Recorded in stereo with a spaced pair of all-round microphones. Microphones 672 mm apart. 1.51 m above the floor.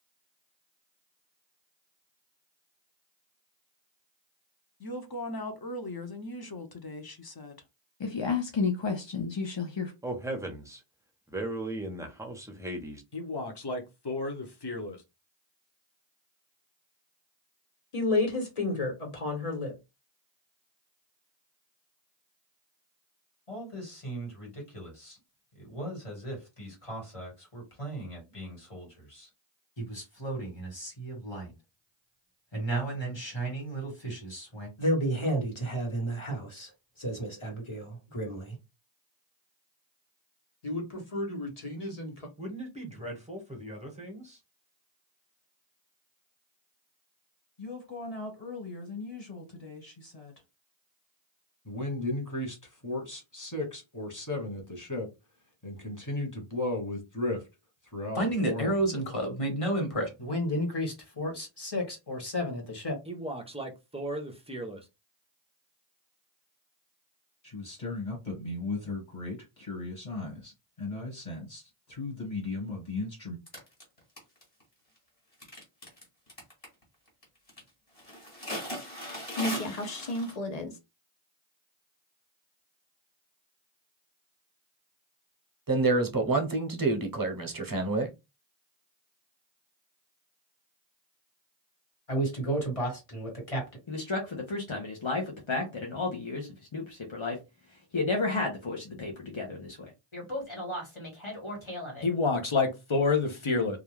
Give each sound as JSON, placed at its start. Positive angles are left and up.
{"t": 4.8, "sound": "a woman speaking", "side_deg": 40, "distance_m": 0.5}
{"t": 8.0, "sound": "a woman speaking", "side_deg": 45, "distance_m": 0.6}
{"t": 10.0, "sound": "a man speaking", "side_deg": -5, "distance_m": 0.7}
{"t": 13.1, "sound": "a man speaking", "side_deg": 40, "distance_m": 0.6}
{"t": 17.9, "sound": "a woman speaking", "side_deg": 70, "distance_m": 1.2}
{"t": 23.5, "sound": "a man speaking", "side_deg": 55, "distance_m": 1.6}
{"t": 29.8, "sound": "a man speaking", "side_deg": 45, "distance_m": 1.4}
{"t": 34.8, "sound": "a man speaking", "side_deg": 50, "distance_m": 1.3}
{"t": 40.6, "sound": "a man speaking", "side_deg": 75, "distance_m": 1.1}
{"t": 42.4, "sound": "a man speaking", "side_deg": -10, "distance_m": 1.0}
{"t": 47.6, "sound": "a woman speaking", "side_deg": 70, "distance_m": 1.4}
{"t": 51.6, "sound": "a man speaking", "side_deg": 30, "distance_m": 0.9}
{"t": 58.1, "sound": "a man speaking", "side_deg": 60, "distance_m": 1.1}
{"t": 60.2, "sound": "a man speaking", "side_deg": 40, "distance_m": 0.9}
{"t": 63.0, "sound": "a man speaking", "side_deg": -10, "distance_m": 0.5}
{"t": 67.4, "sound": "a man speaking", "side_deg": 60, "distance_m": 1.5}
{"t": 73.5, "sound": "a crack", "side_deg": 60, "distance_m": 1.6}
{"t": 79.4, "sound": "a woman speaking", "side_deg": 80, "distance_m": 0.8}
{"t": 85.7, "sound": "a man speaking", "side_deg": -35, "distance_m": 0.7}
{"t": 92.1, "sound": "a man speaking", "side_deg": 60, "distance_m": 1.5}
{"t": 93.9, "sound": "a man speaking", "side_deg": 50, "distance_m": 0.7}
{"t": 100.1, "sound": "a woman speaking", "side_deg": 50, "distance_m": 1.6}
{"t": 102.0, "sound": "a man speaking", "side_deg": 50, "distance_m": 0.7}